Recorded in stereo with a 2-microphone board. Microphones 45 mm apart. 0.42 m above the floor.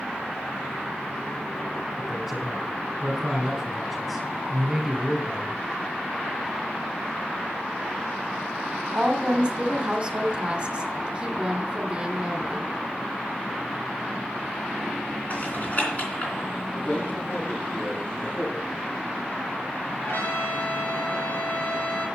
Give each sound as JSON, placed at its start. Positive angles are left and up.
{"t": 2.0, "sound": "a man speaking", "side_deg": -10, "distance_m": 1.8}
{"t": 8.9, "sound": "a woman speaking", "side_deg": -25, "distance_m": 1.1}
{"t": 15.3, "sound": "typing on a keyboard", "side_deg": 40, "distance_m": 3.5}
{"t": 16.7, "sound": "a man speaking", "side_deg": 40, "distance_m": 6.5}
{"t": 20.0, "sound": "a trumpet", "side_deg": 60, "distance_m": 4.5}